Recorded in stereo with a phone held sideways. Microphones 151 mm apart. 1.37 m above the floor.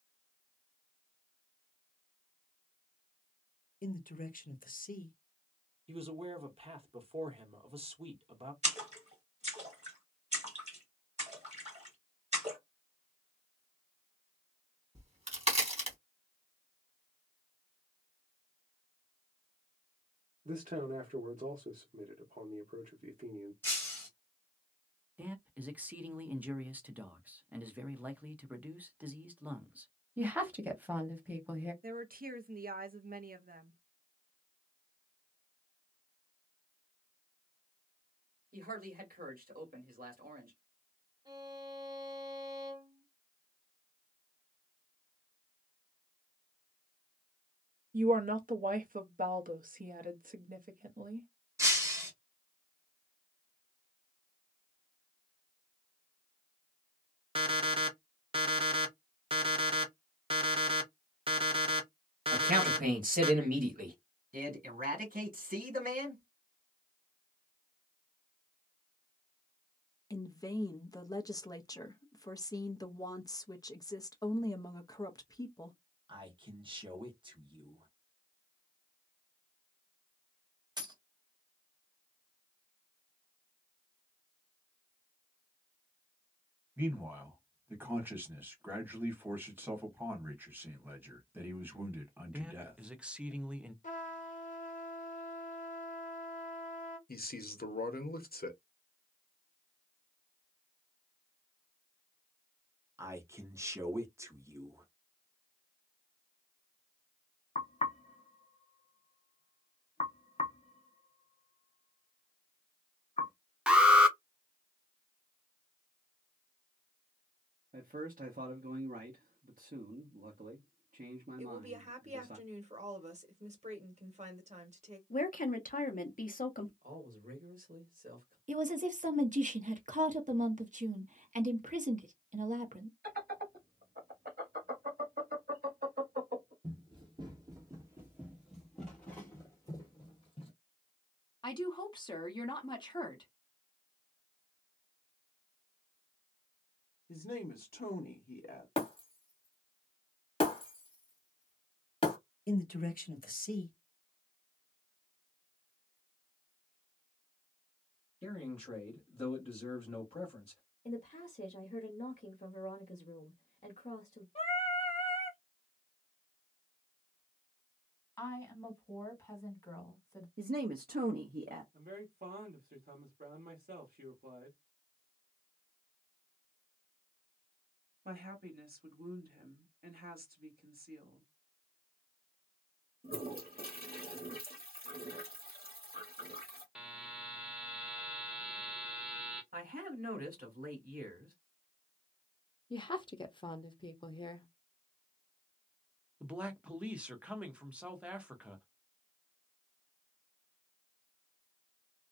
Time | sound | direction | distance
3.8 | a man speaking | 65° left (ahead or behind) | 0.6 m
5.9 | a man speaking | 40° right (ahead or behind) | 0.9 m
8.6 | a splash | 50° right (ahead or behind) | 1.7 m
14.9 | a crack | 45° right (ahead or behind) | 1.6 m
20.4 | a man speaking | 55° right (ahead or behind) | 0.8 m
23.6 | breaking glass | 15° left (ahead or behind) | 1.2 m
25.2 | a man speaking | 10° right (ahead or behind) | 0.6 m
30.2 | a woman speaking | 10° right (ahead or behind) | 0.7 m
31.8 | a woman speaking | 70° right (ahead or behind) | 0.5 m
38.5 | a man speaking | 70° right (ahead or behind) | 1.2 m
41.2 | a violin | 25° right (ahead or behind) | 0.8 m
47.9 | a woman speaking | 65° right (ahead or behind) | 0.7 m
51.6 | breaking glass | 20° right (ahead or behind) | 1.2 m
57.4 | an alarm clock | 35° right (ahead or behind) | 0.7 m
62.3 | a man speaking | 65° right (ahead or behind) | 1.4 m
64.3 | a man speaking | 65° right (ahead or behind) | 1.5 m
70.1 | a woman speaking | 25° left (ahead or behind) | 0.5 m
76.1 | a man speaking | 35° right (ahead or behind) | 1.1 m
80.8 | a dropped coin | 30° right (ahead or behind) | 1.1 m
86.8 | a man speaking | 15° right (ahead or behind) | 1.1 m
92.3 | a man speaking | 5° right (ahead or behind) | 0.5 m
93.8 | a trumpet | 55° left (ahead or behind) | 0.6 m
97.1 | a man speaking | 80° left | 0.8 m
103.0 | a man speaking | 20° right (ahead or behind) | 0.7 m
107.5 | knocking | 50° left (ahead or behind) | 0.5 m
113.7 | an alarm | 5° right (ahead or behind) | 0.6 m
117.7 | a man speaking | 65° right (ahead or behind) | 0.7 m
121.4 | a woman speaking | 50° right (ahead or behind) | 1.0 m
125.1 | a woman speaking | 65° left (ahead or behind) | 0.6 m
126.8 | a man speaking | 60° right (ahead or behind) | 1.3 m
128.5 | a woman speaking | 55° right (ahead or behind) | 0.8 m
133.0 | laughter | 85° right | 1.2 m
136.6 | running footsteps | 40° right (ahead or behind) | 1.7 m
141.4 | a woman speaking | 30° left (ahead or behind) | 0.9 m
147.1 | a woman speaking | 75° left (ahead or behind) | 0.7 m
148.8 | breaking glass | 35° left (ahead or behind) | 1.2 m
152.5 | a man speaking | 70° left (ahead or behind) | 1.0 m
158.2 | a man speaking | 40° left (ahead or behind) | 1.1 m
160.8 | a woman speaking | 50° left (ahead or behind) | 0.9 m
164.3 | singing | 45° left (ahead or behind) | 0.6 m
168.2 | a woman speaking | 20° left (ahead or behind) | 1.3 m
170.4 | a woman speaking | 85° right | 0.6 m
171.7 | a man speaking | 80° right | 1.0 m
178.1 | a woman speaking | 80° right | 1.2 m
183.0 | a toilet flushing | 80° right | 1.1 m
186.8 | a buzzer | 5° right (ahead or behind) | 0.8 m
189.5 | a man speaking | 70° right (ahead or behind) | 1.4 m
192.7 | a woman speaking | 30° left (ahead or behind) | 0.5 m
196.2 | a man speaking | 10° right (ahead or behind) | 0.7 m